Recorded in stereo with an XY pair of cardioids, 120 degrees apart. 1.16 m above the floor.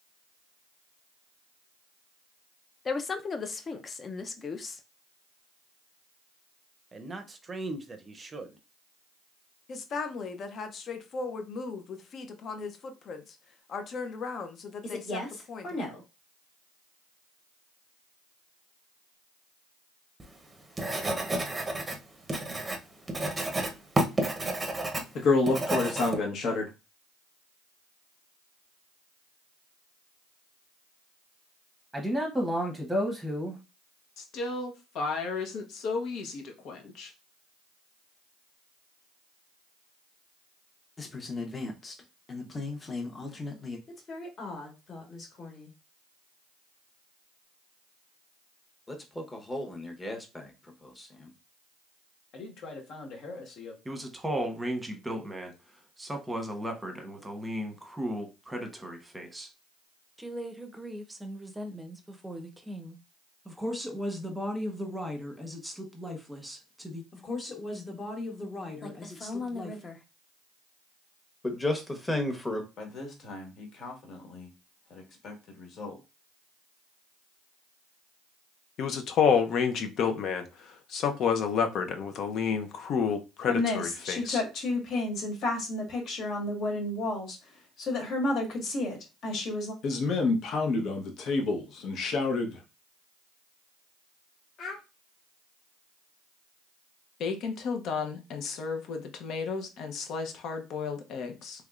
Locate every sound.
2.9 s a woman speaking: 30° left, 0.6 m
6.9 s a man speaking: 25° right, 0.6 m
9.7 s a woman speaking: 50° left, 0.7 m
14.8 s a woman speaking: 70° left, 1.7 m
20.2 s writing: 15° right, 0.7 m
25.1 s a man speaking: 55° left, 1.0 m
31.9 s a man speaking: 5° right, 0.9 m
34.2 s a woman speaking: 70° left, 1.0 m
41.0 s a man speaking: 25° left, 0.8 m
43.9 s a woman speaking: 40° left, 1.4 m
48.9 s a man speaking: 15° left, 0.9 m
52.3 s a man speaking: 65° left, 1.4 m
53.9 s a man speaking: 10° right, 1.0 m
60.2 s a woman speaking: 5° right, 0.7 m
63.5 s a woman speaking: straight ahead, 1.1 m
67.1 s a woman speaking: 30° left, 1.1 m
68.8 s a woman speaking: 35° left, 1.0 m
71.4 s a man speaking: 15° left, 1.0 m
72.8 s a man speaking: 55° left, 1.4 m
78.8 s a man speaking: 60° left, 0.7 m
83.5 s a woman speaking: 60° left, 1.6 m
89.8 s a man speaking: 65° left, 1.0 m
94.6 s a child speaking: 45° left, 1.3 m
97.2 s a woman speaking: 65° left, 0.8 m